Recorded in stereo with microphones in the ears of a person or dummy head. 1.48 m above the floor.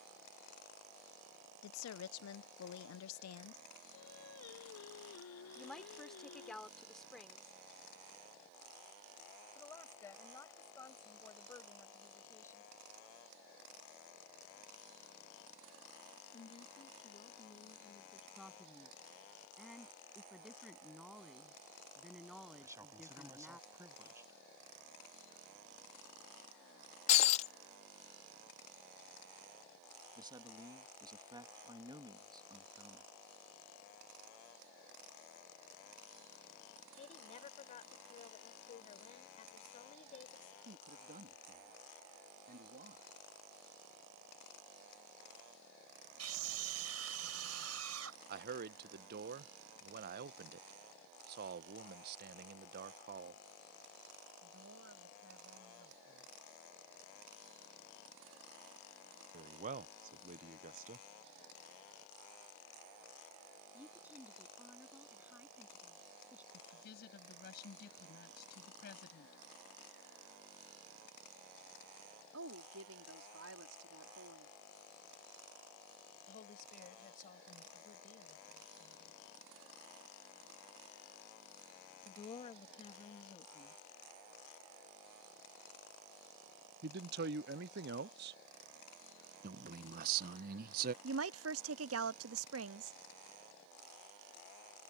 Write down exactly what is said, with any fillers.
Did Sir Richmond fully understand? You might first take a gallop to the springs. But Alaska and not Wisconsin bore the burden of the visitation. Induces to both mean and such properties, and if a different knowledge, then a knowledge of different matters. Privileged. This, I believe, is a fact by no means unfounded. Katie never forgot the thrill that went through her when, after so many days of... Who could have done it, then? And why? I hurried to the door, and when I opened it, saw a woman standing in the dark hall. Very well, said Lady Augusta. You pretend to be honorable and high-principled. It's the visit of the Russian diplomats to the president. Oh, giving those violets to that boy. The Holy Spirit had softened a good deal of that Sunday. The door of the cavern is open. He didn't tell you anything else? Don't blame my son any, sir. You might first take a gallop to the springs.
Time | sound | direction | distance
1.6 | a woman speaking | 75° left (ahead or behind) | ?
3.9 | singing | 80° left | ?
5.5 | a woman speaking | centre (ahead or behind) | ?
9.6 | a woman speaking | 15° left (ahead or behind) | ?
16.3 | a woman speaking | 25° left (ahead or behind) | ?
18.4 | a man speaking | centre (ahead or behind) | ?
22.6 | a man speaking | 15° right (ahead or behind) | ?
27.1 | breaking glass | 45° left (ahead or behind) | ?
30.1 | a man speaking | 25° right (ahead or behind) | ?
36.9 | a woman speaking | 35° left (ahead or behind) | ?
40.6 | a man speaking | 50° right (ahead or behind) | ?
46.2 | a scream | 85° right | ?
48.3 | a man speaking | 45° right (ahead or behind) | ?
54.4 | a woman speaking | 70° right (ahead or behind) | ?
59.3 | a man speaking | 45° right (ahead or behind) | ?
63.7 | a woman speaking | 5° right (ahead or behind) | ?
66.5 | a woman speaking | 60° left (ahead or behind) | ?
72.3 | a woman speaking | 85° right | ?
76.3 | a woman speaking | 50° left (ahead or behind) | ?
82.0 | a woman speaking | 35° left (ahead or behind) | ?
86.8 | a man speaking | 55° right (ahead or behind) | ?
89.4 | a man speaking | 45° right (ahead or behind) | ?
91.0 | a woman speaking | 80° right | ?